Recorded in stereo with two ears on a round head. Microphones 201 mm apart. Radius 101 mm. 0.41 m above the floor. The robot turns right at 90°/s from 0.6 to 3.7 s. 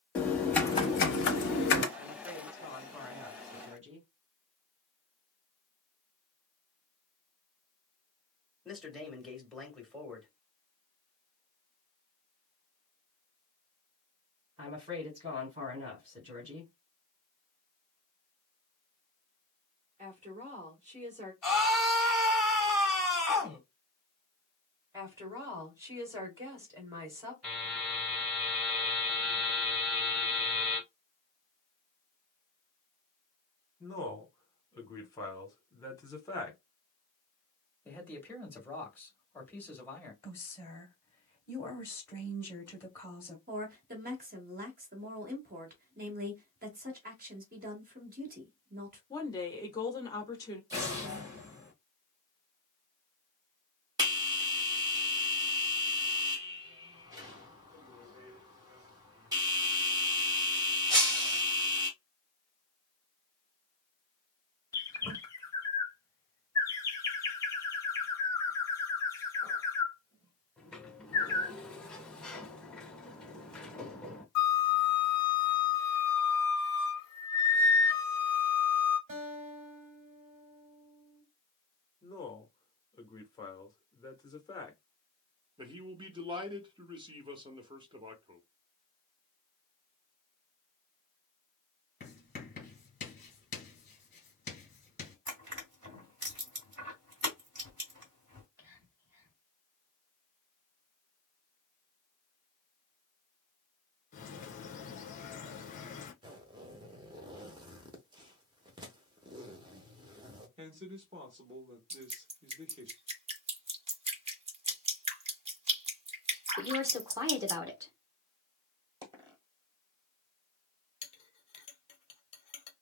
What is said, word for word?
Mister Damon gazed blankly forward. I'm afraid it's gone far enough, said Georgie. After all, she is our... Ah! After all, she is our guest and my sup... No, agreed Files. That is a fact. They had the appearance of rocks, or pieces of iron. Oh, sir, you are a stranger to the cause of... Or the maxim lacks the moral import, namely, that such actions be done from duty, not... One day, a golden opportunity... Agreed Files. That is a fact. But he will be delighted to receive us on the first of October. Hence it is possible that this is the case. But you are so quiet about it.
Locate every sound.
0.1 s typing on a keyboard: 5° left, 0.9 m; by 1.9 s 120° left, 0.9 m
1.9 s a woman speaking: 75° left, 1.7 m; by 4.1 s 125° right, 1.7 m
8.7 s a man speaking: centre (ahead or behind), 1.7 m
14.6 s a woman speaking: 25° right (ahead or behind), 1.7 m
20.0 s a woman speaking: 30° right (ahead or behind), 1.6 m
21.4 s a scream: centre (ahead or behind), 2 m
24.9 s a woman speaking: 15° right (ahead or behind), 1.7 m
27.4 s a buzzer: 5° left (ahead or behind), 1.9 m
33.8 s a man speaking: 15° left (ahead or behind), 1.1 m
37.9 s a man speaking: 10° left (ahead or behind), 1.6 m
40.2 s a woman speaking: 10° left (ahead or behind), 2 m
43.5 s a woman speaking: 40° right (ahead or behind), 1.3 m
49.1 s a woman speaking: 15° left (ahead or behind), 0.9 m
50.7 s an explosion: 15° right (ahead or behind), 1.3 m
54.0 s a bell: 20° right (ahead or behind), 1.2 m
60.9 s breaking glass: 20° right (ahead or behind), 1.3 m
64.7 s a bird: 15° left (ahead or behind), 0.8 m
70.6 s a sliding door: 5° left (ahead or behind), 0.7 m
74.3 s a flute: 65° left (ahead or behind), 0.9 m
79.1 s a guitar: 35° right (ahead or behind), 1.4 m
82.0 s a man speaking: 20° left (ahead or behind), 0.8 m
85.6 s a man speaking: 20° right (ahead or behind), 0.7 m
92.0 s writing: 35° left (ahead or behind), 2 m
95.3 s crushing: 50° right (ahead or behind), 1.5 m
98.6 s whispering: 15° right (ahead or behind), 1.8 m
104.1 s a bird: 35° left (ahead or behind), 0.9 m
106.2 s a zipper: 20° right (ahead or behind), 0.7 m
110.6 s a man speaking: 25° right (ahead or behind), 0.9 m
111.9 s dripping: 25° right (ahead or behind), 0.6 m
116.6 s a woman speaking: 15° right (ahead or behind), 0.8 m
119.0 s a dropped coin: 20° right (ahead or behind), 1.2 m
121.0 s a clink: 30° left (ahead or behind), 0.9 m